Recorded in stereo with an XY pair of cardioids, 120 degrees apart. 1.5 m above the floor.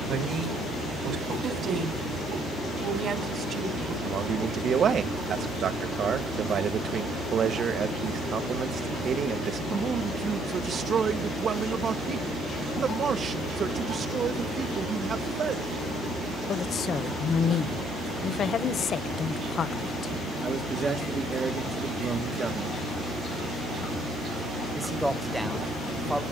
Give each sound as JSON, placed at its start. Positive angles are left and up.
{"t": 0.1, "sound": "a man speaking", "azimuth_deg": -60, "distance_m": 3.5}
{"t": 1.4, "sound": "a woman speaking", "azimuth_deg": -50, "distance_m": 3.0}
{"t": 4.0, "sound": "a man speaking", "azimuth_deg": -50, "distance_m": 1.6}
{"t": 9.7, "sound": "a man speaking", "azimuth_deg": -45, "distance_m": 1.5}
{"t": 16.5, "sound": "a woman speaking", "azimuth_deg": 45, "distance_m": 0.9}
{"t": 20.4, "sound": "a man speaking", "azimuth_deg": -30, "distance_m": 1.5}
{"t": 24.7, "sound": "a man speaking", "azimuth_deg": -5, "distance_m": 1.6}